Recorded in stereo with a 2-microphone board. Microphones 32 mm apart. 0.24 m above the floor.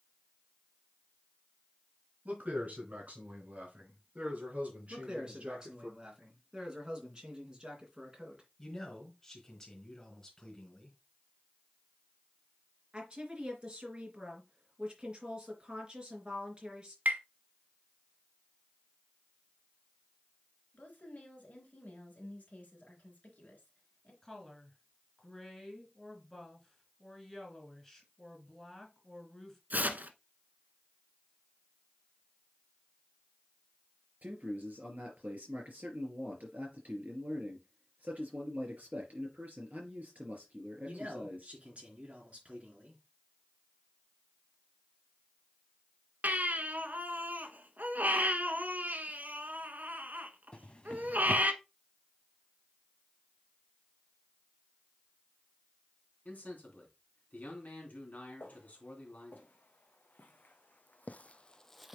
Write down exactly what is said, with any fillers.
"Look there," said Maximilian, laughing. "There is her husband changing his jacket for—" "Look there," said Maximilian, laughing. "There is her husband changing his jacket for a coat." "You know," she continued, almost pleadingly, activity of the cerebrum, which controls the conscious and voluntary... Both the males and females in these cases are conspicuous. Color: gray or buff or yellowish or black or roof... Two bruises on that place mark a certain want of aptitude in learning, such as one might expect in a person unused to muscular exercise. "You know," she continued, almost pleadingly, Insensibly, the young man drew nigher to the swarthy lines.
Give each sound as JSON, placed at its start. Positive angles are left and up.
{"t": 2.2, "sound": "a man speaking", "side_deg": -50, "distance_m": 3.0}
{"t": 4.9, "sound": "a man speaking", "side_deg": -25, "distance_m": 3.0}
{"t": 8.6, "sound": "a man speaking", "side_deg": 15, "distance_m": 3.0}
{"t": 12.9, "sound": "a woman speaking", "side_deg": -30, "distance_m": 3.0}
{"t": 17.1, "sound": "tapping", "side_deg": -65, "distance_m": 1.0}
{"t": 20.7, "sound": "a woman speaking", "side_deg": 55, "distance_m": 3.5}
{"t": 24.2, "sound": "a woman speaking", "side_deg": 10, "distance_m": 2.5}
{"t": 29.7, "sound": "tearing paper", "side_deg": -70, "distance_m": 0.7}
{"t": 34.2, "sound": "a man speaking", "side_deg": -55, "distance_m": 4.5}
{"t": 40.9, "sound": "a man speaking", "side_deg": -40, "distance_m": 3.5}
{"t": 46.2, "sound": "a baby crying", "side_deg": -65, "distance_m": 1.0}
{"t": 50.5, "sound": "a drawer", "side_deg": 35, "distance_m": 0.5}
{"t": 56.2, "sound": "a man speaking", "side_deg": 55, "distance_m": 2.5}
{"t": 58.4, "sound": "footsteps", "side_deg": 85, "distance_m": 2.5}